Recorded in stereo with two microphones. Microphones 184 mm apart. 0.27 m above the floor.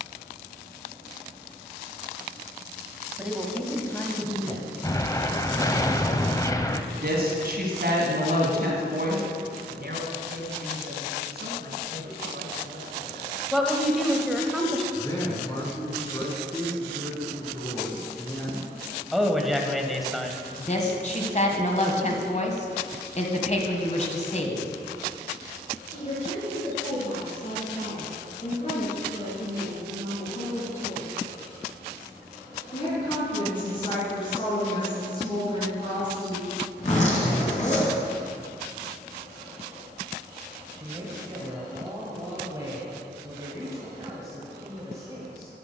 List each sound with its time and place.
3.2 s a woman speaking: 5° right (ahead or behind), 1.7 m; by 4.7 s 35° left (ahead or behind), 1.7 m
4.8 s an explosion: 20° left (ahead or behind), 0.6 m
6.9 s a woman speaking: 55° right (ahead or behind), 2.5 m
9.7 s a man speaking: 65° right (ahead or behind), 2.5 m
13.5 s a woman speaking: centre (ahead or behind), 1.0 m
14.9 s a man speaking: 20° left (ahead or behind), 2.5 m
19.1 s a man speaking: centre (ahead or behind), 1.0 m
20.6 s a woman speaking: 40° left (ahead or behind), 1.4 m
25.9 s a woman speaking: 40° left (ahead or behind), 4 m
32.7 s a woman speaking: 30° left (ahead or behind), 3 m
36.8 s a zipper: 40° left (ahead or behind), 2 m
40.8 s a man speaking: 15° right (ahead or behind), 1.9 m